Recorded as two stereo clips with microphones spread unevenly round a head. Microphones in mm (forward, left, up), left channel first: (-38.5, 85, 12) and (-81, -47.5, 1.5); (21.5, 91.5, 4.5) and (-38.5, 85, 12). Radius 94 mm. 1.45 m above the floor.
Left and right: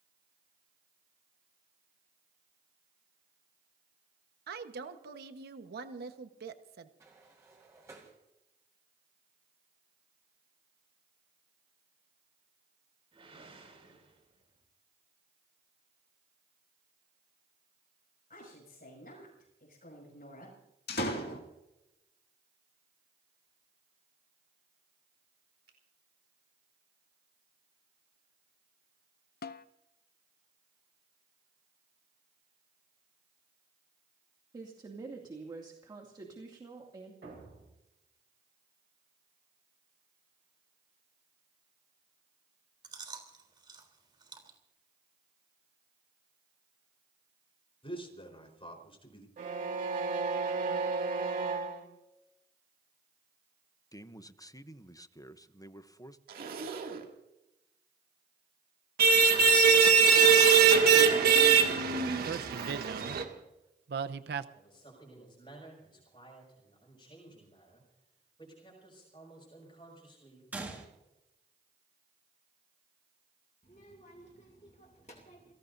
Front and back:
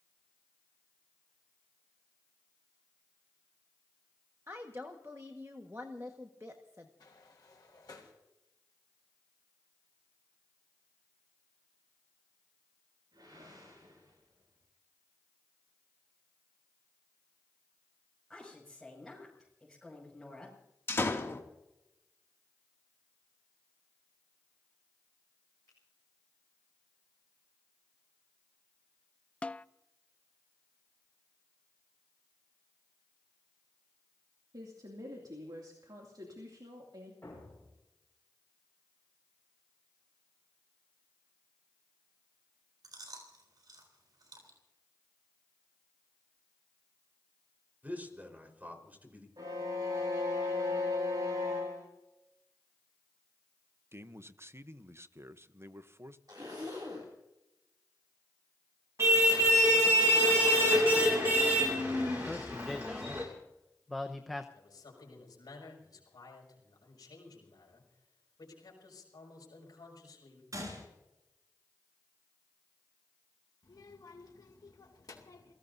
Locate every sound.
4.5 s a woman speaking: 95° right, 1.3 m
7.0 s a sliding door: 30° right, 2 m
13.1 s a whoosh: 155° right, 6 m
18.3 s a woman speaking: 95° left, 6.5 m
20.9 s a door slam: 55° left, 2.5 m
25.7 s a finger snap: 65° right, 3.5 m
29.4 s a snare drum: 80° left, 0.6 m
34.5 s a woman speaking: 170° right, 2.5 m
37.2 s a thud: 70° right, 5.5 m
42.8 s chewing: 165° right, 3.5 m
47.8 s a man speaking: 125° left, 4.5 m
49.4 s a violin: 130° right, 4 m
53.9 s a man speaking: 140° left, 0.9 m
56.3 s a zipper: 115° right, 2.5 m
59.0 s a car horn: 105° right, 2 m
62.2 s a man speaking: 85° right, 0.8 m
64.5 s a man speaking: 5° left, 6 m
70.5 s a gunshot: 175° left, 4 m
73.6 s a child speaking: 20° left, 2.5 m